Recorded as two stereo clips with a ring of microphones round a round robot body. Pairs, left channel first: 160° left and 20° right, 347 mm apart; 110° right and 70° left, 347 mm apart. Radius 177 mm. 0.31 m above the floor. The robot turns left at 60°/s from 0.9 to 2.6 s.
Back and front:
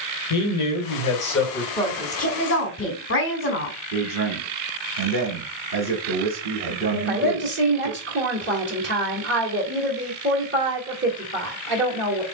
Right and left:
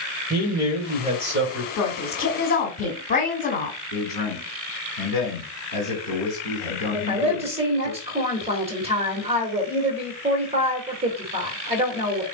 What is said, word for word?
He knew he had suffered. Look, his kitten is all pink, brains and all. They drank, and then, as if the whiskey had done. If I live to see next corn planting time, I will either be forty-five or fifty-five. I don't know which.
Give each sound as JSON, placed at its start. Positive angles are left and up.
{"t": 0.3, "sound": "a man speaking", "azimuth_deg": 140, "distance_m": 1.7}
{"t": 1.8, "sound": "a woman speaking", "azimuth_deg": -120, "distance_m": 1.1}
{"t": 3.9, "sound": "a man speaking", "azimuth_deg": -75, "distance_m": 2.5}
{"t": 6.9, "sound": "a woman speaking", "azimuth_deg": 5, "distance_m": 1.7}